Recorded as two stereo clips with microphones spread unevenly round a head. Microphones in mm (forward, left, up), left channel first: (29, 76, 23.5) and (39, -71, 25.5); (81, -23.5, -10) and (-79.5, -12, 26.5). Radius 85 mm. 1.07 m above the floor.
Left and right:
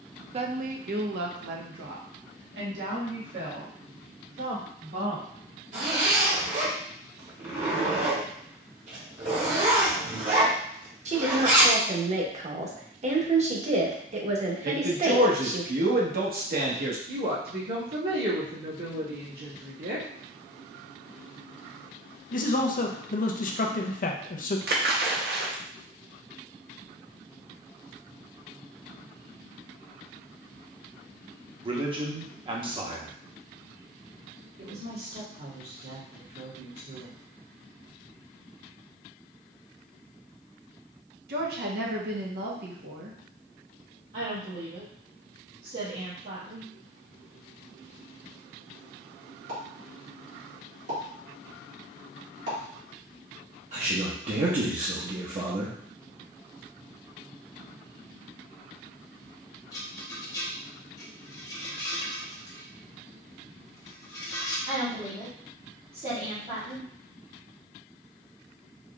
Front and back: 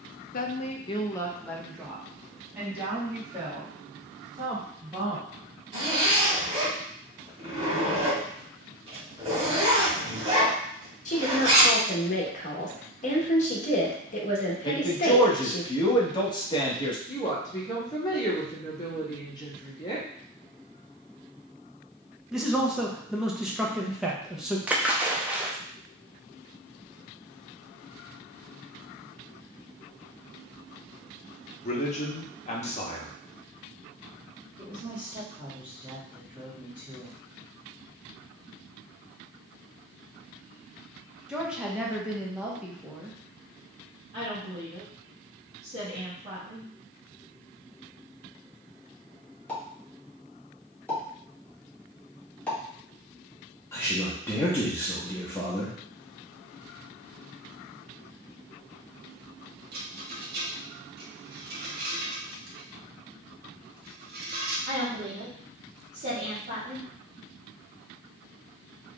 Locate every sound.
0.3 s a woman speaking: 35° right, 0.6 m; by 5.3 s 115° right, 3 m
5.7 s a zipper: 135° right, 1.8 m
11.1 s a woman speaking: 40° right, 1.1 m
14.6 s a man speaking: 65° right, 1.1 m
17.1 s a woman speaking: 70° right, 1.6 m
22.3 s a man speaking: 80° left, 0.6 m
24.7 s a splash: 110° right, 0.6 m
31.6 s a man speaking: 35° right, 1.0 m
34.6 s a woman speaking: 120° right, 2.5 m
41.3 s a woman speaking: 95° right, 1.0 m
44.1 s a woman speaking: 130° right, 1.5 m
49.5 s a pop: 85° right, 1.9 m
53.7 s a man speaking: 60° right, 0.9 m
59.7 s a rattle: 150° left, 0.9 m
64.7 s a woman speaking: 135° right, 1.2 m